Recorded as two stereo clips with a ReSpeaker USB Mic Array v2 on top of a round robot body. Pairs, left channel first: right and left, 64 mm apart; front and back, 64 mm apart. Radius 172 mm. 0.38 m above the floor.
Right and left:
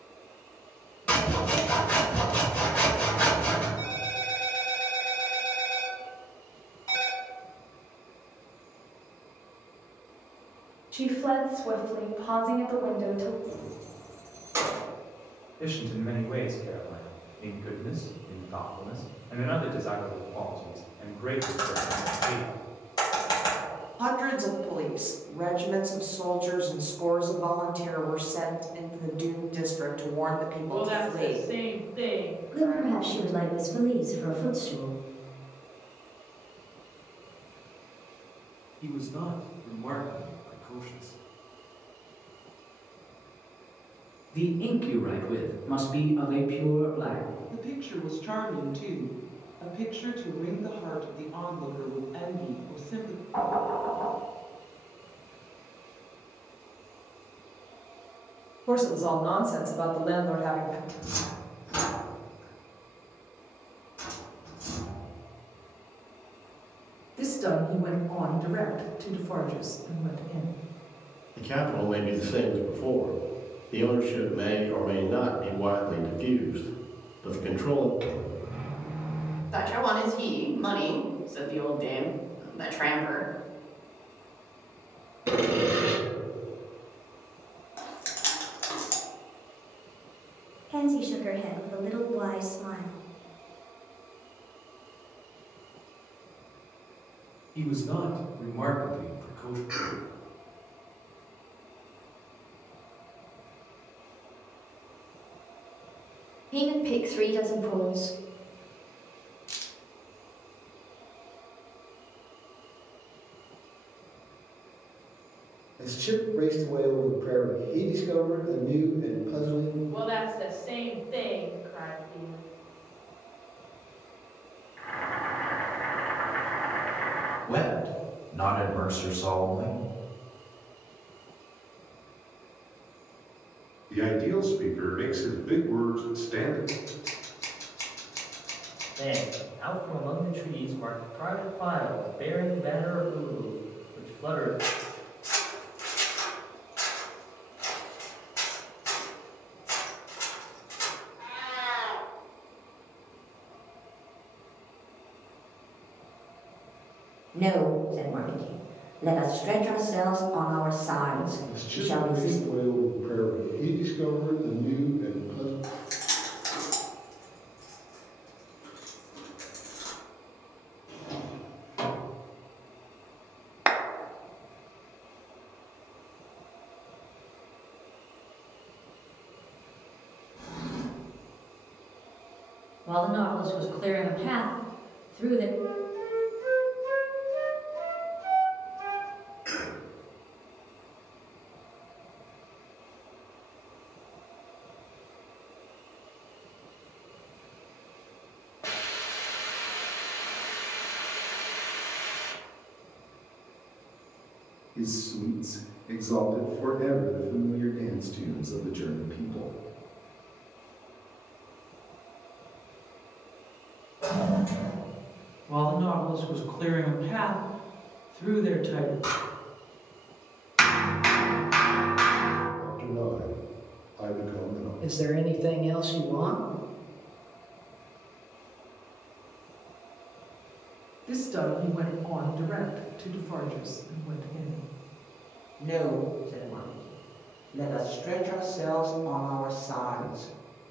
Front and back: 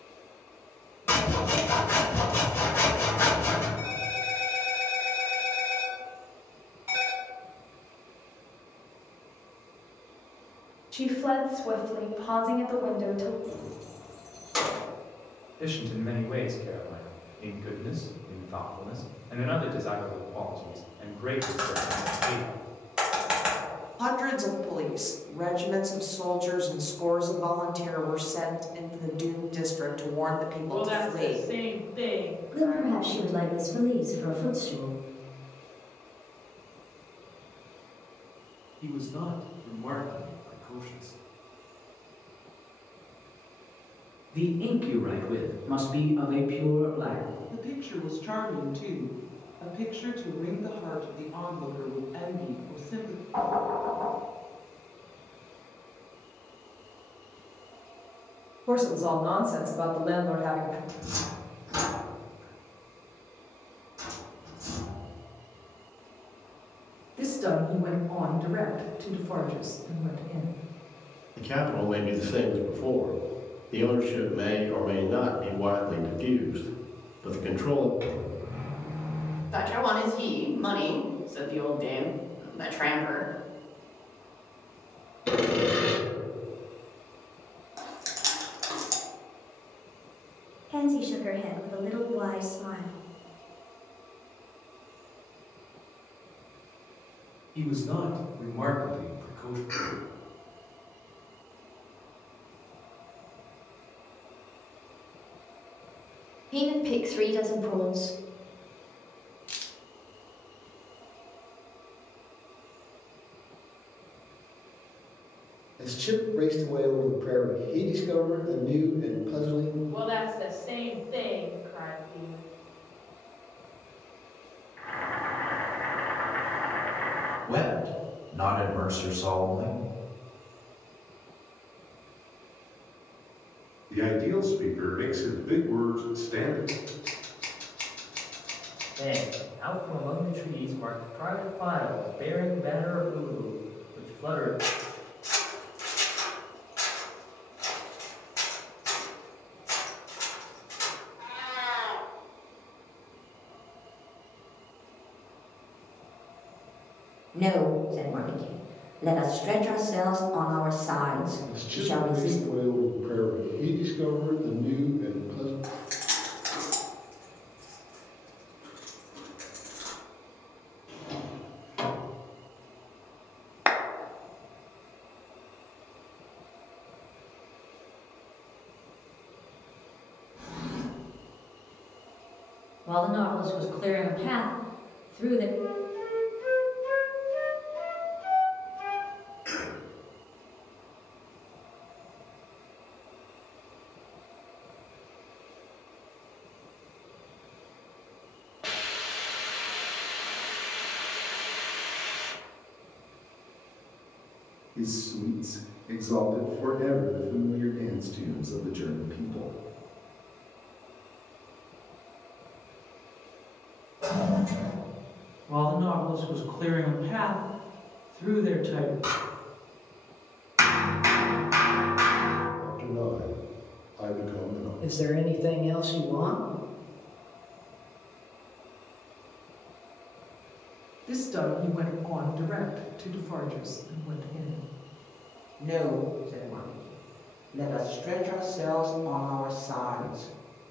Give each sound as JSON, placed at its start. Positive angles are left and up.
{"t": 1.1, "sound": "sawing", "azimuth_deg": -35, "distance_m": 0.9}
{"t": 3.8, "sound": "a ringtone", "azimuth_deg": -130, "distance_m": 1.6}
{"t": 10.9, "sound": "a woman speaking", "azimuth_deg": 75, "distance_m": 1.3}
{"t": 13.4, "sound": "keys jangling", "azimuth_deg": 95, "distance_m": 0.9}
{"t": 15.6, "sound": "a man speaking", "azimuth_deg": -100, "distance_m": 1.6}
{"t": 21.4, "sound": "typing on a keyboard", "azimuth_deg": -105, "distance_m": 0.5}
{"t": 24.0, "sound": "a woman speaking", "azimuth_deg": 100, "distance_m": 0.8}
{"t": 30.7, "sound": "a woman speaking", "azimuth_deg": 65, "distance_m": 1.2}
{"t": 32.5, "sound": "a woman speaking", "azimuth_deg": 175, "distance_m": 1.6}
{"t": 38.8, "sound": "a man speaking", "azimuth_deg": -40, "distance_m": 1.2}
{"t": 44.3, "sound": "a man speaking", "azimuth_deg": -135, "distance_m": 1.1}
{"t": 47.5, "sound": "a woman speaking", "azimuth_deg": -40, "distance_m": 1.3}
{"t": 53.3, "sound": "knocking", "azimuth_deg": -145, "distance_m": 1.9}
{"t": 58.7, "sound": "a woman speaking", "azimuth_deg": -150, "distance_m": 0.8}
{"t": 60.9, "sound": "a cupboard door", "azimuth_deg": -155, "distance_m": 1.6}
{"t": 67.2, "sound": "a woman speaking", "azimuth_deg": -125, "distance_m": 1.5}
{"t": 71.4, "sound": "a man speaking", "azimuth_deg": -60, "distance_m": 0.9}
{"t": 78.0, "sound": "a microwave", "azimuth_deg": 155, "distance_m": 0.7}
{"t": 79.5, "sound": "a man speaking", "azimuth_deg": -45, "distance_m": 1.6}
{"t": 85.3, "sound": "sawing", "azimuth_deg": 65, "distance_m": 1.3}
{"t": 87.8, "sound": "chewing", "azimuth_deg": -150, "distance_m": 0.6}
{"t": 90.7, "sound": "a woman speaking", "azimuth_deg": 140, "distance_m": 0.9}
{"t": 97.5, "sound": "a man speaking", "azimuth_deg": -60, "distance_m": 1.1}
{"t": 99.7, "sound": "a cough", "azimuth_deg": 25, "distance_m": 0.9}
{"t": 106.5, "sound": "a woman speaking", "azimuth_deg": -70, "distance_m": 1.0}
{"t": 109.5, "sound": "a crack", "azimuth_deg": -55, "distance_m": 0.7}
{"t": 115.8, "sound": "a man speaking", "azimuth_deg": 85, "distance_m": 1.0}
{"t": 119.9, "sound": "a woman speaking", "azimuth_deg": -170, "distance_m": 2.0}
{"t": 124.8, "sound": "boiling", "azimuth_deg": -35, "distance_m": 0.9}
{"t": 127.5, "sound": "a man speaking", "azimuth_deg": -145, "distance_m": 1.4}
{"t": 133.9, "sound": "a man speaking", "azimuth_deg": 170, "distance_m": 2.0}
{"t": 136.7, "sound": "scissors", "azimuth_deg": -65, "distance_m": 1.0}
{"t": 139.0, "sound": "a man speaking", "azimuth_deg": -160, "distance_m": 1.7}
{"t": 144.6, "sound": "scissors", "azimuth_deg": -45, "distance_m": 0.9}
{"t": 151.2, "sound": "a cat meowing", "azimuth_deg": -160, "distance_m": 1.5}
{"t": 157.3, "sound": "a woman speaking", "azimuth_deg": 110, "distance_m": 1.1}
{"t": 161.5, "sound": "a man speaking", "azimuth_deg": -130, "distance_m": 0.9}
{"t": 165.6, "sound": "chewing", "azimuth_deg": -120, "distance_m": 0.7}
{"t": 170.9, "sound": "a drawer", "azimuth_deg": -85, "distance_m": 0.9}
{"t": 173.7, "sound": "a clap", "azimuth_deg": 140, "distance_m": 0.6}
{"t": 180.4, "sound": "a drawer", "azimuth_deg": -110, "distance_m": 0.7}
{"t": 182.9, "sound": "a man speaking", "azimuth_deg": 45, "distance_m": 1.2}
{"t": 185.6, "sound": "a flute", "azimuth_deg": 65, "distance_m": 0.6}
{"t": 189.4, "sound": "a cough", "azimuth_deg": -45, "distance_m": 1.1}
{"t": 198.6, "sound": "a hiss", "azimuth_deg": -90, "distance_m": 0.8}
{"t": 204.8, "sound": "a man speaking", "azimuth_deg": -140, "distance_m": 1.2}
{"t": 214.0, "sound": "a toilet flushing", "azimuth_deg": -145, "distance_m": 1.3}
{"t": 215.5, "sound": "a man speaking", "azimuth_deg": -160, "distance_m": 1.4}
{"t": 219.0, "sound": "scissors", "azimuth_deg": -135, "distance_m": 2.0}
{"t": 220.6, "sound": "hammering", "azimuth_deg": -175, "distance_m": 0.8}
{"t": 222.6, "sound": "a man speaking", "azimuth_deg": 95, "distance_m": 1.4}
{"t": 224.8, "sound": "a man speaking", "azimuth_deg": 25, "distance_m": 0.8}
{"t": 231.1, "sound": "a woman speaking", "azimuth_deg": 120, "distance_m": 1.0}
{"t": 235.6, "sound": "a woman speaking", "azimuth_deg": -130, "distance_m": 1.1}